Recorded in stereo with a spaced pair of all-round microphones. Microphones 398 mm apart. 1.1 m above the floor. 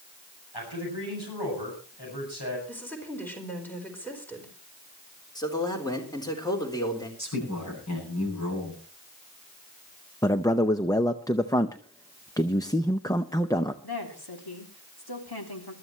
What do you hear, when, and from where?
0.5 s a man speaking: 75° left (ahead or behind), 6.5 m
2.7 s a woman speaking: 5° left (ahead or behind), 4 m
5.3 s a man speaking: 10° left (ahead or behind), 3.5 m
7.2 s a man speaking: 45° left (ahead or behind), 8.5 m
10.2 s a man speaking: 10° left (ahead or behind), 0.6 m
13.8 s a woman speaking: 65° left (ahead or behind), 3 m